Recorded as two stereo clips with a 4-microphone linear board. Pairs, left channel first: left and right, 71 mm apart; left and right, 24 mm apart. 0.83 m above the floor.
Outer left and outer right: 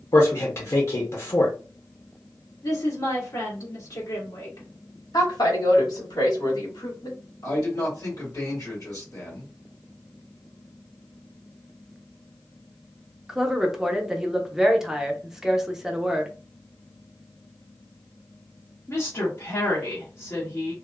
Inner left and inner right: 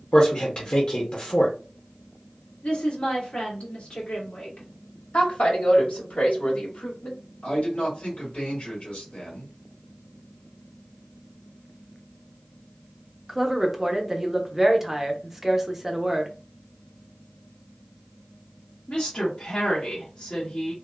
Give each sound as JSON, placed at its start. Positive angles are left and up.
{"t": 0.1, "sound": "a man speaking", "side_deg": 45, "distance_m": 0.6}
{"t": 2.6, "sound": "a woman speaking", "side_deg": 55, "distance_m": 1.7}
{"t": 5.1, "sound": "a woman speaking", "side_deg": 75, "distance_m": 1.6}
{"t": 7.4, "sound": "a man speaking", "side_deg": 60, "distance_m": 1.9}
{"t": 13.3, "sound": "a woman speaking", "side_deg": -5, "distance_m": 0.6}
{"t": 18.9, "sound": "a woman speaking", "side_deg": 40, "distance_m": 1.2}